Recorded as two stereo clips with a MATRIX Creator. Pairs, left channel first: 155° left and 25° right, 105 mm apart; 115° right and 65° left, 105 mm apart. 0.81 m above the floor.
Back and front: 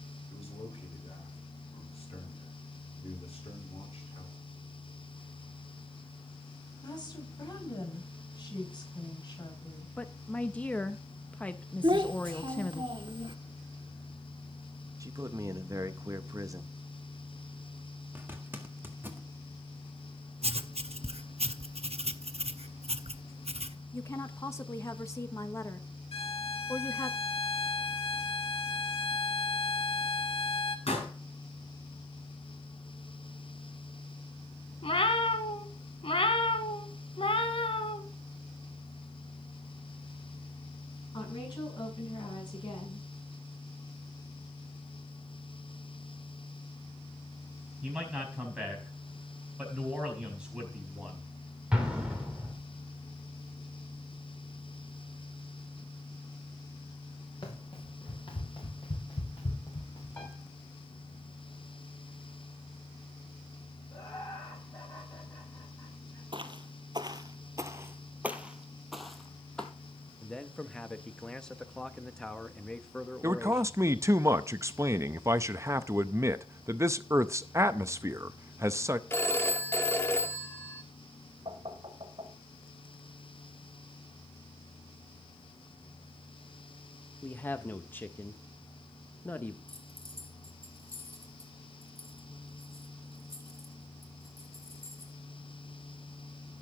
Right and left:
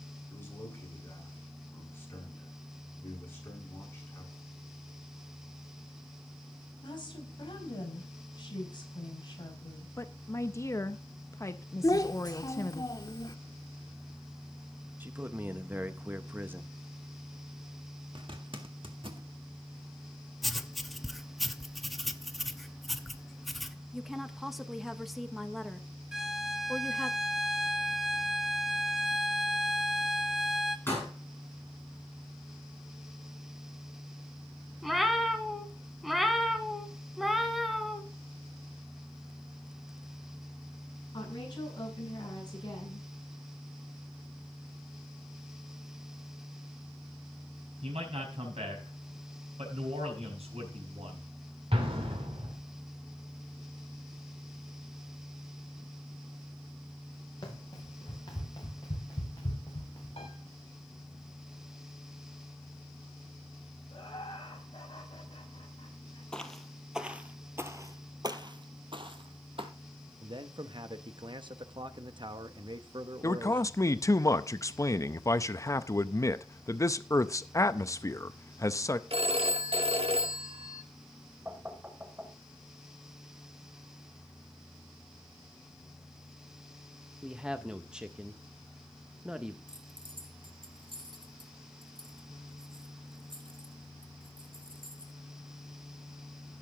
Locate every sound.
0.3 s a man speaking: straight behind, 7.5 m
6.8 s a woman speaking: 155° right, 4 m
10.0 s a woman speaking: 140° right, 0.5 m
11.8 s a child speaking: 60° right, 1.2 m
15.0 s a man speaking: 10° left, 0.7 m
18.1 s a zipper: 45° left, 1.7 m
20.4 s writing: 25° right, 0.8 m
23.9 s a woman speaking: 155° left, 1.0 m
26.1 s a violin: 150° left, 1.0 m
30.9 s a pop: straight behind, 8 m
34.8 s a cat meowing: 155° left, 1.3 m
41.1 s a woman speaking: 160° right, 7.5 m
47.8 s a man speaking: 55° left, 5 m
51.7 s an explosion: 55° left, 3 m
57.4 s running footsteps: 160° right, 6.5 m; by 60.1 s 165° right, 5 m
60.2 s a piano: 135° right, 5 m
63.9 s laughter: 155° right, 6.5 m
66.3 s footsteps: 35° right, 1.2 m; by 69.7 s 75° left, 1.6 m
70.2 s a man speaking: 75° left, 0.9 m
73.2 s a man speaking: 70° right, 0.5 m
79.1 s a phone ringing: 90° left, 0.9 m
81.5 s knocking: straight ahead, 2.5 m
87.2 s a woman speaking: 135° left, 0.6 m
89.7 s keys jangling: 30° left, 1.6 m